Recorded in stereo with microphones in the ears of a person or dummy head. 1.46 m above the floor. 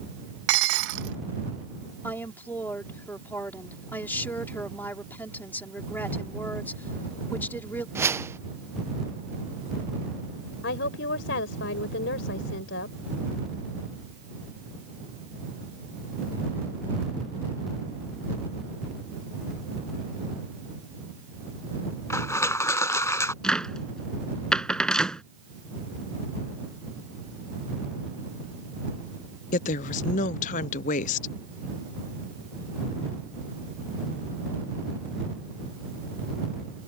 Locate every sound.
0.5 s dishes clattering: 65° right (ahead or behind)
2.0 s a woman speaking: 20° left (ahead or behind)
8.0 s a whoosh: 10° right (ahead or behind)
10.6 s a woman speaking: 65° left (ahead or behind)
22.1 s crushing: 10° left (ahead or behind)
23.4 s a cupboard door: centre (ahead or behind)
29.5 s a woman speaking: 50° left (ahead or behind)